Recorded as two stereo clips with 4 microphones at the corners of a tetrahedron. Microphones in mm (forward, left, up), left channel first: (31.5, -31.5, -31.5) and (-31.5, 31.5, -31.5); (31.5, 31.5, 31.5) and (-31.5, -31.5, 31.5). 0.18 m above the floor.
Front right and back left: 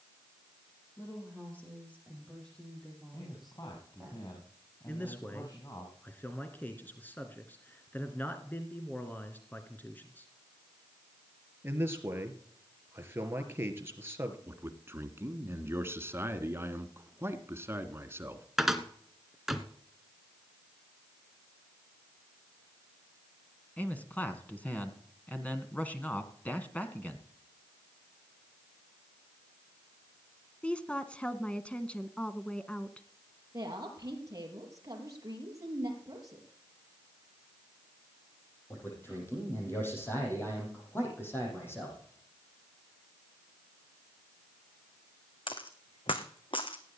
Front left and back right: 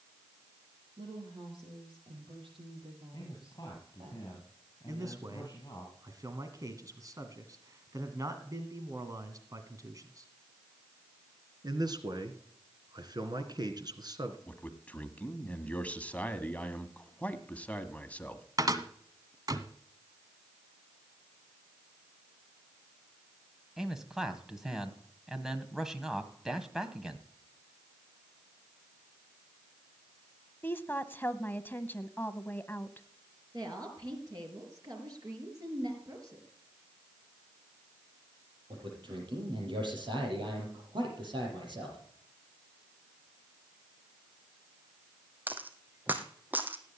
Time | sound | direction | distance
1.0 | a woman speaking | 115° right | 7 m
3.1 | a man speaking | straight ahead | 4.5 m
4.9 | a man speaking | 110° right | 1.7 m
11.6 | a man speaking | 165° right | 2 m
14.5 | a man speaking | 105° left | 1.4 m
18.6 | a cupboard door | 140° right | 1.3 m
23.8 | a man speaking | 65° right | 1.5 m
30.6 | a woman speaking | 15° left | 1.0 m
33.5 | a woman speaking | 175° right | 4 m
38.7 | a man speaking | 110° right | 7 m
45.5 | a dropped coin | 65° right | 1.6 m